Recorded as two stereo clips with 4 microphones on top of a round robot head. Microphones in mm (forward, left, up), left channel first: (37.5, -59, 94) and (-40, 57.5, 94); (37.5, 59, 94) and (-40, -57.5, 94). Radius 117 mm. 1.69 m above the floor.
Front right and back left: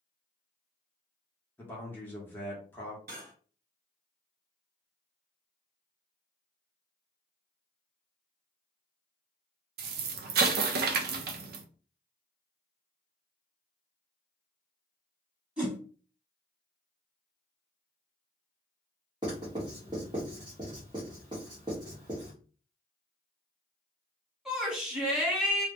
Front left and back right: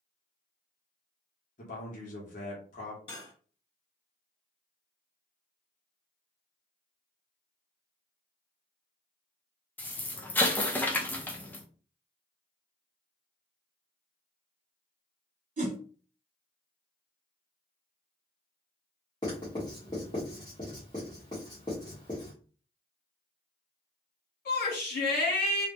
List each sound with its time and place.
1.6 s a man speaking: 20° left, 1.4 m
3.1 s cutlery clinking: 110° left, 1.8 m
9.8 s an explosion: 135° left, 0.5 m
15.6 s a whoosh: 155° right, 1.1 m
19.2 s writing: 90° left, 1.3 m
24.4 s a shout: 35° left, 1.7 m